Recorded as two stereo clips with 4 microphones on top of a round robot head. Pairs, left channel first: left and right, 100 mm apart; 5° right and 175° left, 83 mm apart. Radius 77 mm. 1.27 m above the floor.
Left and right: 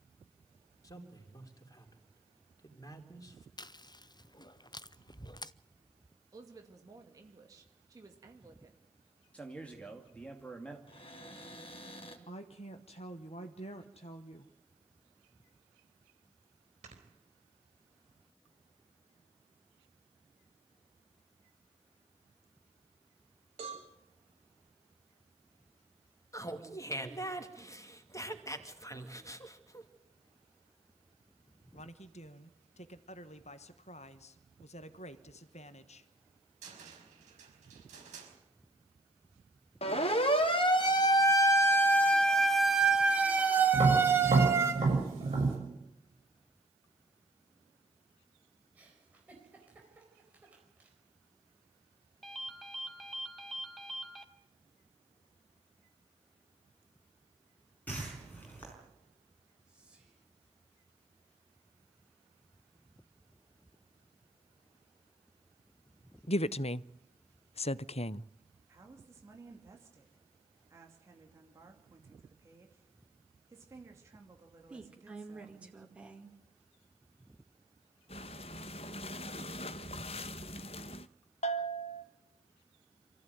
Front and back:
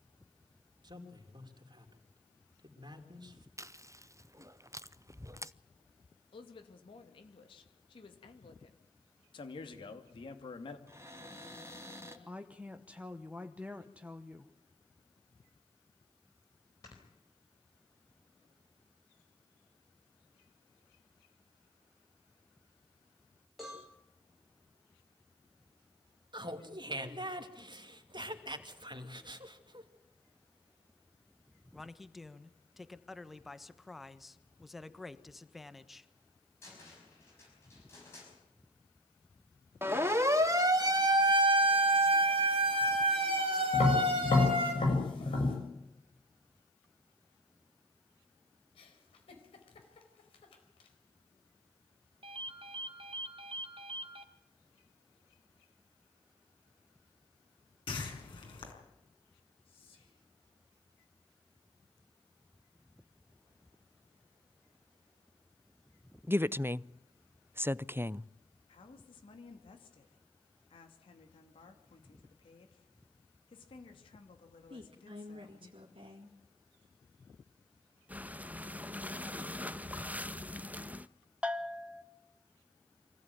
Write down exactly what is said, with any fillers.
Something must have happened. Did madness? Elizabeth was more than English. She was Anglican. Some years ago, the Emperor met... I can't tell you. I daren't tell you. Oh, yeah, that, that, that's funny. Ronicky Dune, taken utterly by surprise, was at a great disadvantage. Give it to me, said the king. How is this money invested? Asked Henry Dunbar, pointing to the page. His fingers trembled a little. Speak, as he did I am so. ready to obey.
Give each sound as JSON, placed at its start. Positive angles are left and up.
{"t": 0.8, "sound": "a man speaking", "azimuth_deg": 145, "distance_m": 3.5}
{"t": 3.6, "sound": "chewing", "azimuth_deg": 130, "distance_m": 0.6}
{"t": 6.3, "sound": "a woman speaking", "azimuth_deg": -30, "distance_m": 2.5}
{"t": 9.3, "sound": "a man speaking", "azimuth_deg": 10, "distance_m": 2.5}
{"t": 10.9, "sound": "a cupboard door", "azimuth_deg": 120, "distance_m": 3.0}
{"t": 12.3, "sound": "a woman speaking", "azimuth_deg": 100, "distance_m": 1.1}
{"t": 16.8, "sound": "snoring", "azimuth_deg": -65, "distance_m": 4.0}
{"t": 23.6, "sound": "a cowbell", "azimuth_deg": -95, "distance_m": 5.5}
{"t": 26.3, "sound": "laughter", "azimuth_deg": 150, "distance_m": 2.5}
{"t": 31.7, "sound": "a man speaking", "azimuth_deg": 85, "distance_m": 1.2}
{"t": 36.6, "sound": "a cupboard door", "azimuth_deg": -75, "distance_m": 6.0}
{"t": 39.8, "sound": "a siren", "azimuth_deg": 110, "distance_m": 2.5}
{"t": 43.7, "sound": "tapping", "azimuth_deg": -40, "distance_m": 7.0}
{"t": 48.8, "sound": "a giggle", "azimuth_deg": -10, "distance_m": 4.5}
{"t": 52.2, "sound": "a ringtone", "azimuth_deg": 180, "distance_m": 1.7}
{"t": 57.9, "sound": "a whoosh", "azimuth_deg": 10, "distance_m": 5.0}
{"t": 59.6, "sound": "whispering", "azimuth_deg": -5, "distance_m": 7.0}
{"t": 66.3, "sound": "a woman speaking", "azimuth_deg": 110, "distance_m": 0.5}
{"t": 68.7, "sound": "a woman speaking", "azimuth_deg": -25, "distance_m": 3.0}
{"t": 74.7, "sound": "a woman speaking", "azimuth_deg": -165, "distance_m": 2.5}
{"t": 78.1, "sound": "breathing", "azimuth_deg": 105, "distance_m": 0.6}
{"t": 81.4, "sound": "a bell", "azimuth_deg": 100, "distance_m": 1.4}